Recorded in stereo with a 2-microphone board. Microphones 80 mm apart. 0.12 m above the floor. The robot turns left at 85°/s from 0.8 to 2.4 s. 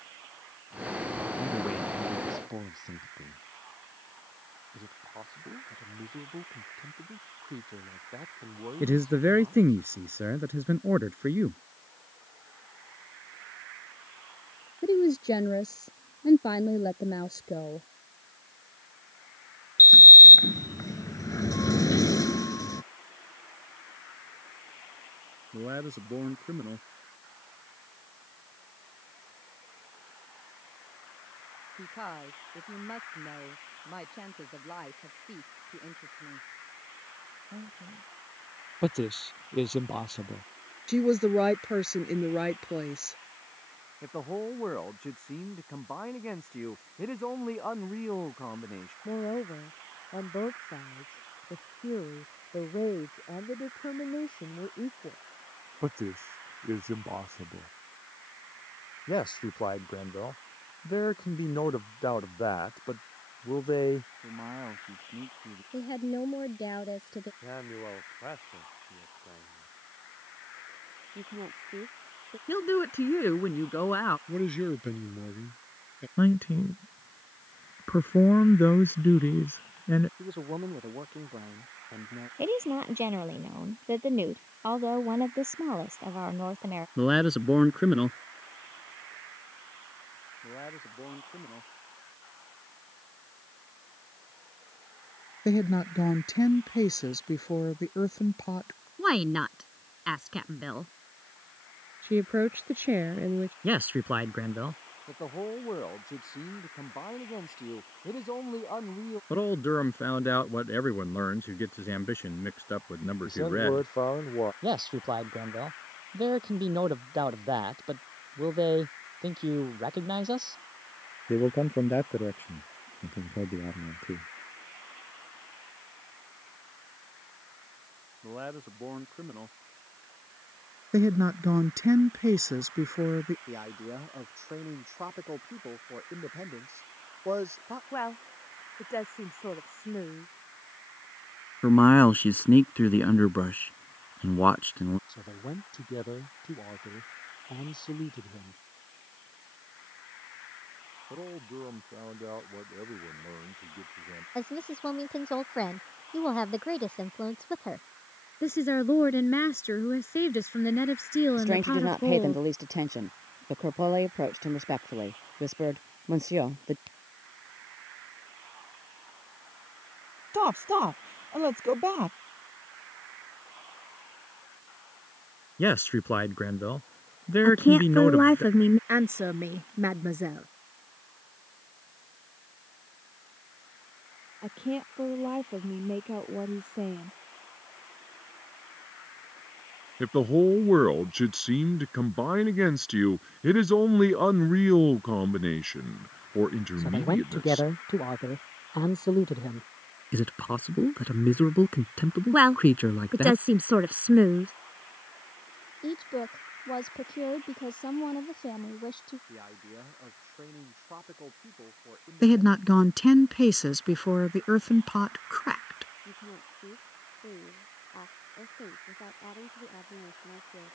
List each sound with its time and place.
1.4 s a man speaking: 35° left; by 3.4 s 55° right
4.7 s a man speaking: 55° right (ahead or behind)
8.8 s a man speaking: 30° right (ahead or behind)
14.8 s a woman speaking: 55° left (ahead or behind)
19.8 s a sliding door: 45° left (ahead or behind)
25.5 s a man speaking: 40° right (ahead or behind)
31.8 s a woman speaking: 10° left (ahead or behind)
37.5 s a woman speaking: 70° right (ahead or behind)
38.8 s a man speaking: 5° left (ahead or behind)
40.9 s a woman speaking: 5° right (ahead or behind)
44.0 s a man speaking: 10° left (ahead or behind)
49.0 s a woman speaking: 75° left (ahead or behind)
55.8 s a man speaking: 30° right (ahead or behind)
59.1 s a man speaking: 70° left (ahead or behind)
64.2 s a man speaking: 30° right (ahead or behind)
65.7 s a woman speaking: 55° left (ahead or behind)
67.4 s a man speaking: 35° left (ahead or behind)
71.2 s a woman speaking: 85° right
72.5 s a woman speaking: 30° left (ahead or behind)
74.3 s a man speaking: 15° left (ahead or behind)
76.2 s a woman speaking: 25° left (ahead or behind)
80.2 s a man speaking: 85° right
82.4 s a woman speaking: 30° right (ahead or behind)
87.0 s a man speaking: 5° right (ahead or behind)
90.4 s a man speaking: 35° left (ahead or behind)
95.5 s a woman speaking: 50° left (ahead or behind)
99.0 s a woman speaking: 5° right (ahead or behind)
102.0 s a woman speaking: 25° right (ahead or behind)
103.6 s a man speaking: 25° right (ahead or behind)
105.1 s a man speaking: 45° left (ahead or behind)
109.3 s a man speaking: 30° left (ahead or behind)
113.2 s a man speaking: 60° left (ahead or behind)
114.6 s a man speaking: 60° right (ahead or behind)
121.3 s a man speaking: 25° left (ahead or behind)
128.2 s a man speaking: 20° right (ahead or behind)
130.9 s a woman speaking: 40° right (ahead or behind)
133.5 s a man speaking: 35° right (ahead or behind)
137.9 s a woman speaking: 30° left (ahead or behind)
141.6 s a man speaking: 25° left (ahead or behind)
145.1 s a man speaking: 65° left (ahead or behind)
151.1 s a man speaking: 50° right (ahead or behind)
154.3 s a woman speaking: 15° left (ahead or behind)
158.4 s a woman speaking: 35° left (ahead or behind)
161.4 s a woman speaking: 40° right (ahead or behind)
166.9 s a finger snap: 85° right
170.3 s a woman speaking: 30° right (ahead or behind)
175.6 s a man speaking: 30° left (ahead or behind)
177.4 s a woman speaking: 25° left (ahead or behind)
178.9 s a woman speaking: 30° right (ahead or behind)
184.4 s a woman speaking: 15° right (ahead or behind)
190.0 s a man speaking: 5° right (ahead or behind)
196.8 s a man speaking: 50° left (ahead or behind)
200.1 s a man speaking: 20° left (ahead or behind)
202.3 s a woman speaking: 20° right (ahead or behind)
205.8 s a woman speaking: 70° left (ahead or behind)
209.3 s a man speaking: 35° right (ahead or behind)
212.2 s a woman speaking: centre (ahead or behind)
216.1 s a woman speaking: 60° left (ahead or behind)